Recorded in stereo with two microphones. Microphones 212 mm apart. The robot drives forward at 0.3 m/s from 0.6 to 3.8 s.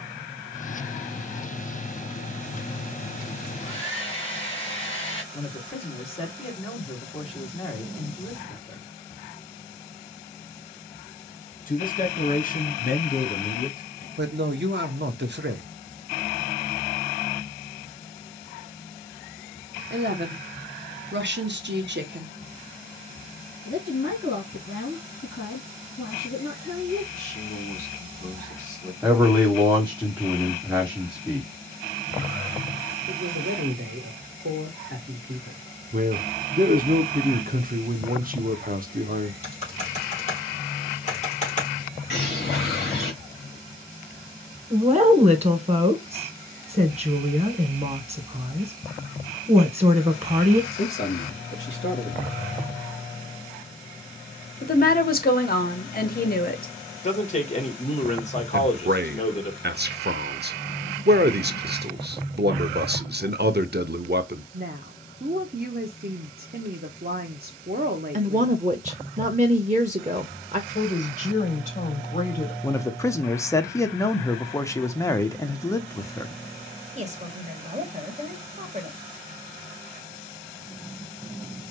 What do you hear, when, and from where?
3.5 s a hair dryer: 30° left (ahead or behind), 3 m
5.3 s a man speaking: 25° left (ahead or behind), 2.0 m
11.7 s a man speaking: 40° left (ahead or behind), 0.6 m
14.2 s a man speaking: 55° right (ahead or behind), 0.9 m
19.9 s a woman speaking: 55° right (ahead or behind), 0.8 m
23.6 s a woman speaking: 55° left (ahead or behind), 2 m
27.1 s a man speaking: 35° left (ahead or behind), 2.5 m
29.0 s a man speaking: 10° right (ahead or behind), 1.2 m
33.1 s a man speaking: 70° right (ahead or behind), 1.2 m
35.9 s a man speaking: 40° right (ahead or behind), 0.6 m
39.4 s typing on a keyboard: 35° left (ahead or behind), 2.5 m
42.1 s a bird: 50° left (ahead or behind), 2.5 m
44.7 s a woman speaking: 30° right (ahead or behind), 1.1 m
50.7 s a man speaking: 60° left (ahead or behind), 2.5 m
54.6 s a woman speaking: 45° left (ahead or behind), 0.9 m
57.0 s a man speaking: 35° left (ahead or behind), 1.3 m
58.5 s a man speaking: 50° right (ahead or behind), 0.6 m
64.5 s a woman speaking: 45° right (ahead or behind), 0.5 m
68.1 s a woman speaking: 35° right (ahead or behind), 0.5 m
70.7 s a woman speaking: 35° left (ahead or behind), 3.5 m
72.6 s a man speaking: 15° left (ahead or behind), 0.6 m
77.0 s a woman speaking: 35° right (ahead or behind), 1.3 m